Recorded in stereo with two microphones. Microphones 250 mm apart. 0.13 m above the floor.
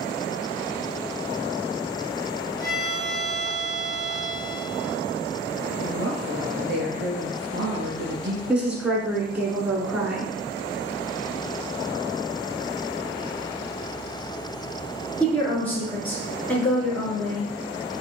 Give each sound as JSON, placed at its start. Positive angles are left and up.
{"t": 2.6, "sound": "a violin", "side_deg": 40, "distance_m": 1.6}
{"t": 5.8, "sound": "a woman speaking", "side_deg": -45, "distance_m": 2.0}
{"t": 8.5, "sound": "a woman speaking", "side_deg": -5, "distance_m": 1.1}
{"t": 15.2, "sound": "a woman speaking", "side_deg": 5, "distance_m": 1.8}